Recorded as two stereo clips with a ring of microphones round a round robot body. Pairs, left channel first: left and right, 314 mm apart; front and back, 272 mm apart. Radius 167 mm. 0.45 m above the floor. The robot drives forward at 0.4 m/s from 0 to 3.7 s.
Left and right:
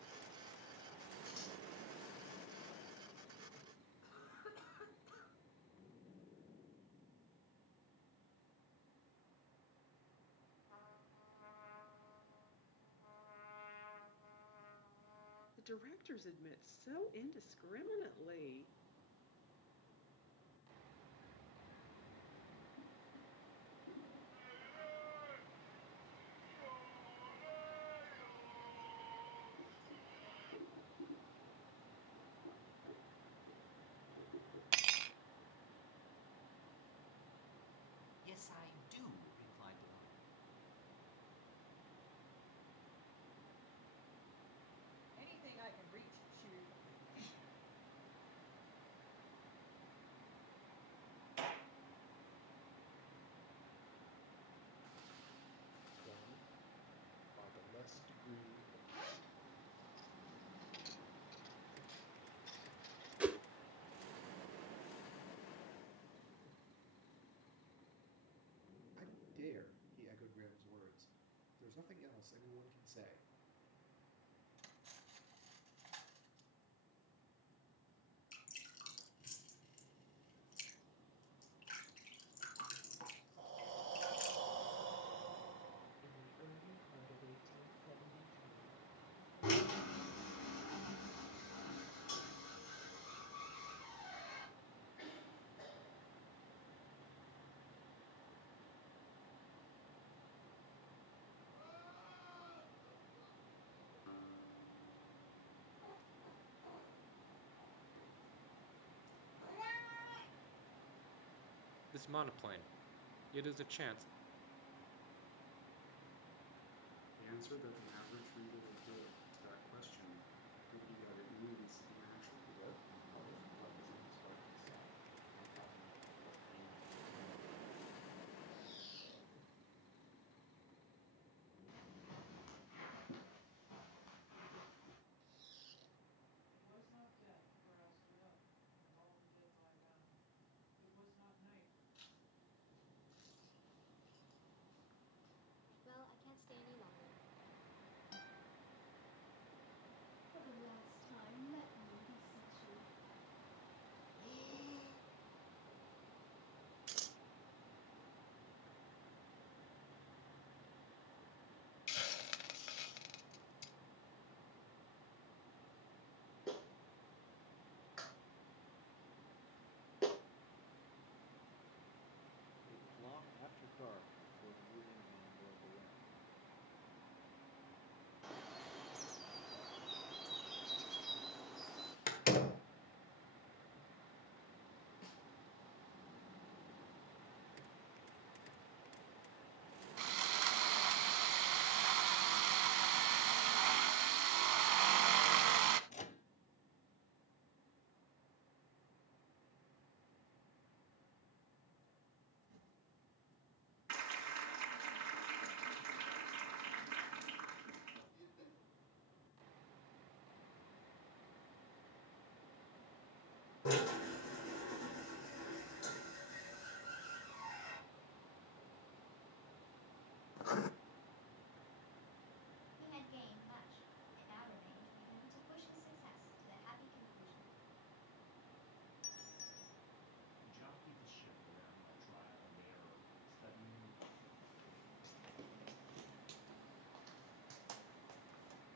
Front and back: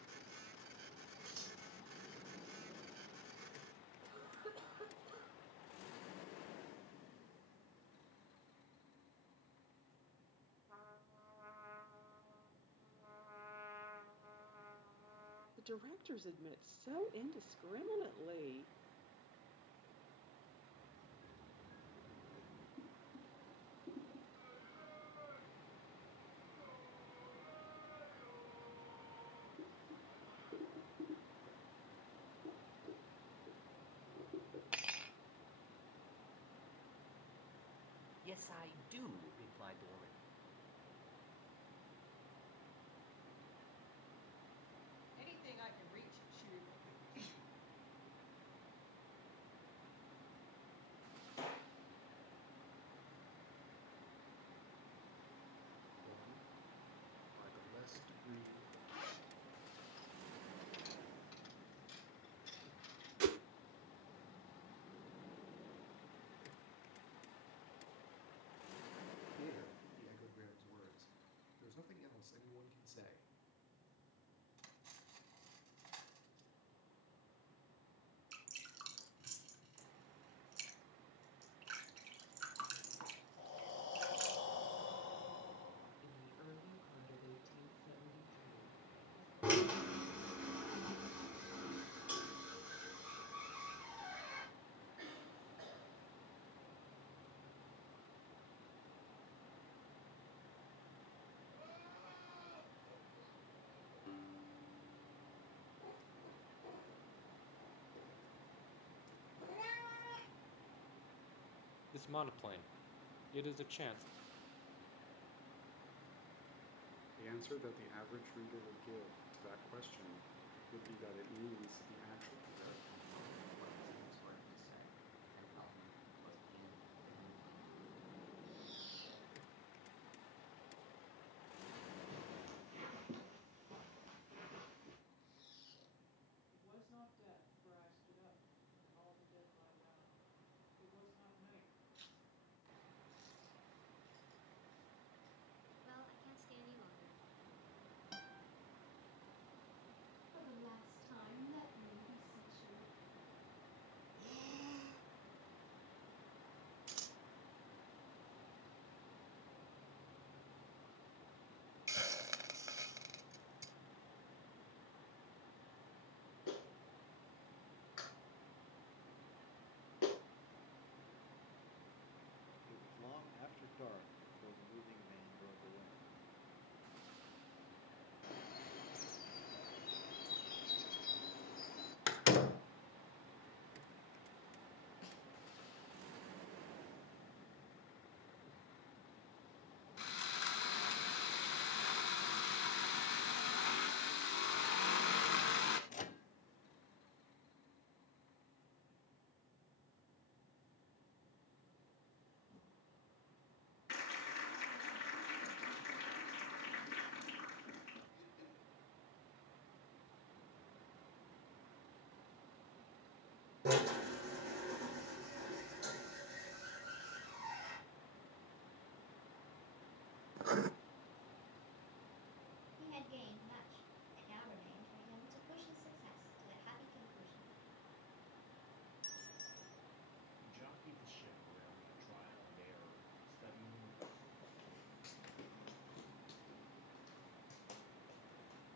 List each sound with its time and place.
1.2 s scissors: 150° left, 5.5 m
4.0 s a cough: 110° left, 2.5 m
10.7 s a trumpet: 100° left, 2 m
15.6 s a woman speaking: 120° left, 1.1 m
20.7 s a sliding door: 115° left, 2.5 m
22.8 s boiling: 95° left, 7 m
24.3 s singing: 100° right, 1.0 m
29.6 s boiling: 115° left, 6 m
34.7 s cutlery clinking: 95° right, 0.5 m
38.2 s a man speaking: 95° left, 1.6 m
45.2 s a woman speaking: 10° right, 3 m
46.8 s a sneeze: 95° left, 7 m
51.4 s a gunshot: 80° right, 1.9 m
56.0 s a man speaking: 155° left, 1.5 m
58.9 s a zipper: 25° left, 6.5 m
63.2 s a whoosh: 175° right, 0.7 m
69.0 s a man speaking: 25° right, 3 m
74.6 s cutlery clinking: 160° right, 2 m
78.3 s dripping: 155° left, 3 m
83.4 s breathing: 45° right, 2 m
86.0 s a woman speaking: 30° left, 6.5 m
89.4 s a drill: 95° left, 5.5 m
95.0 s a cough: 145° left, 9.5 m
101.5 s crying: 125° left, 7 m
104.1 s a guitar: 55° left, 2.5 m
105.8 s a cat meowing: 60° left, 5.5 m
111.9 s a man speaking: 60° right, 0.9 m
117.2 s a man speaking: 85° left, 1.9 m
122.5 s a man speaking: 160° left, 3.5 m
128.4 s a squeak: 135° left, 4.5 m
131.7 s footsteps: 110° left, 3.5 m; by 135.0 s 120° left, 7 m
135.2 s a squeak: 55° right, 1.5 m
136.5 s a woman speaking: 80° left, 5.5 m
141.9 s a zipper: 135° left, 6 m
145.8 s a woman speaking: 160° left, 2 m
148.1 s a guitar: 90° left, 3.5 m
150.3 s a woman speaking: 155° left, 3.5 m
154.2 s breathing: 165° left, 0.7 m
156.9 s scissors: 140° right, 0.6 m
161.9 s a hiss: 100° left, 0.6 m
166.5 s a clap: straight ahead, 4.5 m
172.7 s a man speaking: 35° left, 1.5 m
178.2 s a bird: straight ahead, 1.0 m
182.1 s a door slam: 30° left, 1.6 m
185.0 s a snare drum: 30° left, 4.5 m
190.0 s sawing: 55° right, 0.8 m
195.9 s a microwave: 40° left, 0.6 m
202.5 s typing on a keyboard: 80° right, 2.5 m
203.9 s a clap: 60° right, 4.5 m
208.1 s throat clearing: 25° left, 6 m
213.7 s a drill: 130° left, 8.5 m
220.4 s writing: 135° left, 0.7 m
222.8 s a woman speaking: 115° left, 7 m
229.0 s a doorbell: 70° left, 4 m
230.4 s a man speaking: 125° left, 8.5 m
234.0 s footsteps: 80° left, 0.7 m; by 238.6 s 70° right, 1.9 m